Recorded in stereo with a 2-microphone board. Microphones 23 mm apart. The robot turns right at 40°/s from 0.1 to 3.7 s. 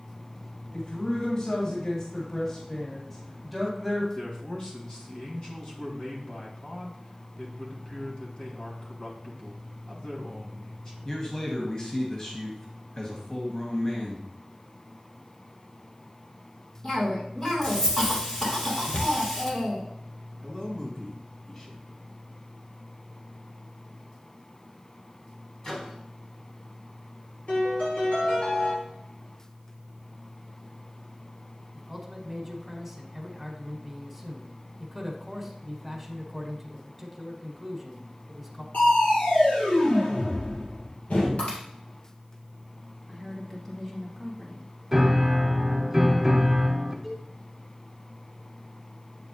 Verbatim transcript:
They threw themselves against their breastbands, dug their... Therefore, since the angels were made by God, it would appear that they are corruptible of their own nature. Years later, we see this youth as a full-grown man. No, no! Hello, Mookie, he said. The ultimate major premise in every argument being assumed. It could, of course, be fashioned according to a particular conclusion. It was called... I heard of the division of property.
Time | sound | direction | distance
0.7 | a woman speaking | 60° left | 1.7 m
4.2 | a man speaking | 40° left (ahead or behind) | 2 m
11.1 | a man speaking | 30° left (ahead or behind) | 1.3 m
16.8 | a cough | 25° left (ahead or behind) | 2.5 m
18.9 | tearing paper | 55° left (ahead or behind) | 1.0 m
20.4 | a man speaking | 25° left (ahead or behind) | 1.9 m
25.6 | a microwave | 35° left (ahead or behind) | 1.9 m
27.5 | a piano | 75° left (ahead or behind) | 4 m
31.8 | a man speaking | 5° left (ahead or behind) | 1.5 m
38.7 | crushing | 80° left | 2.5 m
41.4 | breaking glass | 60° left (ahead or behind) | 2.5 m
43.1 | a woman speaking | 5° left (ahead or behind) | 1.8 m
44.9 | a piano | 10° right (ahead or behind) | 0.9 m
47.0 | a cowbell | 10° left (ahead or behind) | 2.5 m